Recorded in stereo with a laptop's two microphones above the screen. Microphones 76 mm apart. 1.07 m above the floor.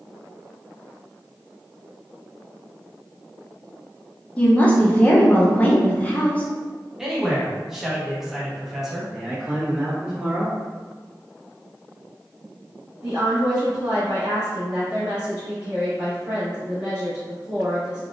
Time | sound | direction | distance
4.4 | a woman speaking | 20° left (ahead or behind) | 0.6 m
7.0 | a man speaking | 5° right (ahead or behind) | 0.7 m
9.1 | a man speaking | 15° right (ahead or behind) | 1.3 m
13.0 | a woman speaking | 20° right (ahead or behind) | 1.8 m